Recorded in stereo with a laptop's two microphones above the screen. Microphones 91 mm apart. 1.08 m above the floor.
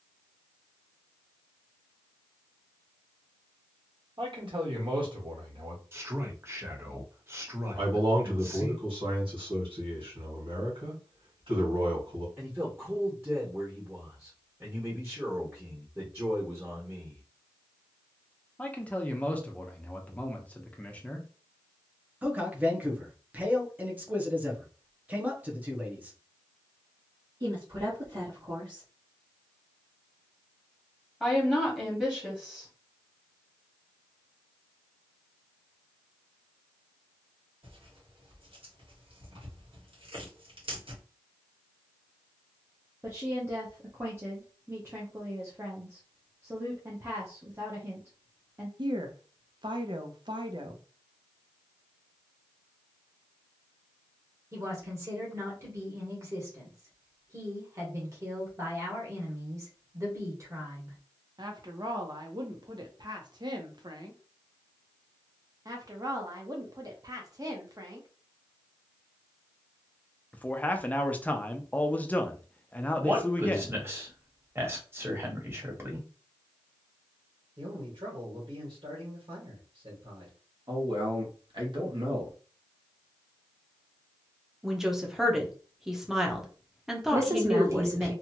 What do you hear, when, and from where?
4.2 s a man speaking: 65° right (ahead or behind), 1.4 m
5.9 s a man speaking: 30° right (ahead or behind), 1.2 m
7.8 s a man speaking: 75° right (ahead or behind), 1.6 m
12.4 s a man speaking: 15° right (ahead or behind), 1.3 m
18.6 s a man speaking: 15° left (ahead or behind), 0.8 m
22.2 s a man speaking: 15° right (ahead or behind), 0.7 m
27.4 s a woman speaking: 55° right (ahead or behind), 1.1 m
31.2 s a woman speaking: 5° right (ahead or behind), 1.1 m
37.6 s tearing paper: 75° right (ahead or behind), 1.4 m
43.0 s a woman speaking: 25° right (ahead or behind), 0.6 m
48.8 s a woman speaking: 55° right (ahead or behind), 0.7 m
54.5 s a woman speaking: 35° right (ahead or behind), 1.2 m
61.4 s a woman speaking: 50° right (ahead or behind), 0.9 m
65.7 s a woman speaking: 45° right (ahead or behind), 0.8 m
70.3 s a man speaking: 20° left (ahead or behind), 0.6 m
73.0 s a man speaking: 25° right (ahead or behind), 1.3 m
77.6 s a man speaking: 70° right (ahead or behind), 1.6 m
80.7 s a man speaking: 60° right (ahead or behind), 1.2 m
84.6 s a woman speaking: 5° right (ahead or behind), 0.6 m
87.1 s a woman speaking: 30° right (ahead or behind), 1.1 m